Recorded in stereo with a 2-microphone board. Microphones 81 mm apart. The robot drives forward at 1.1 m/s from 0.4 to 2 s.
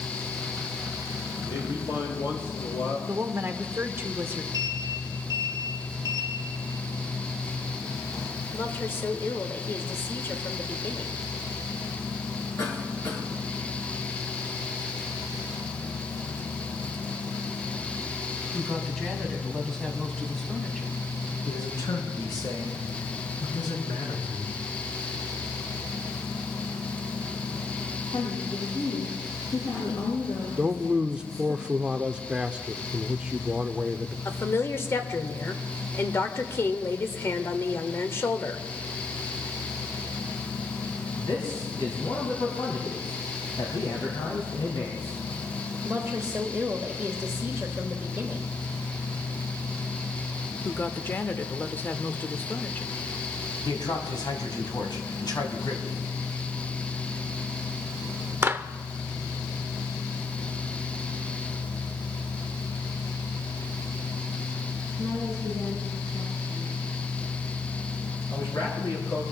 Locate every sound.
1.4 s a man speaking: 70° left (ahead or behind), 9 m; by 3.0 s 65° left (ahead or behind), 9 m
3.1 s a woman speaking: 30° right (ahead or behind), 1.3 m
4.5 s a sliding door: 55° left (ahead or behind), 4.5 m
8.5 s a woman speaking: 30° left (ahead or behind), 1.5 m
12.6 s a cough: 45° left (ahead or behind), 7.5 m
18.5 s a woman speaking: 10° left (ahead or behind), 2.5 m
21.4 s a man speaking: 60° left (ahead or behind), 5 m
28.1 s a woman speaking: 70° left (ahead or behind), 6.5 m
30.6 s a man speaking: 15° right (ahead or behind), 0.7 m
34.2 s a woman speaking: 30° left (ahead or behind), 1.2 m
41.2 s a man speaking: 65° left (ahead or behind), 3.5 m
45.9 s a woman speaking: 20° right (ahead or behind), 1.4 m
50.6 s a woman speaking: 25° left (ahead or behind), 0.8 m
53.6 s a man speaking: 60° left (ahead or behind), 3 m
58.4 s a clap: 25° right (ahead or behind), 0.6 m
65.0 s a woman speaking: 35° left (ahead or behind), 3 m
68.3 s a man speaking: 50° left (ahead or behind), 7 m